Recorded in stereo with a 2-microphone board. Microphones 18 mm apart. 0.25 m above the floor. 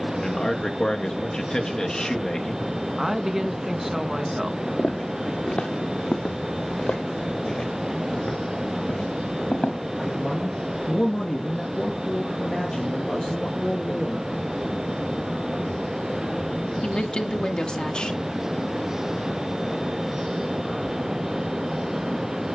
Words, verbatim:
in an art requiring as much attention as shoemaking? I begin to think so myself. More money than that war pool to imagine there was in the whole war. He lifted the window sash.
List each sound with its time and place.
0.2 s a man speaking: 55° left (ahead or behind), 4 m
3.0 s a woman speaking: 15° right (ahead or behind), 2.5 m
4.8 s footsteps: 80° left, 1.5 m; by 9.8 s 75° left (ahead or behind), 5 m
10.0 s a man speaking: 55° left (ahead or behind), 5 m
16.8 s a woman speaking: 60° left (ahead or behind), 1.9 m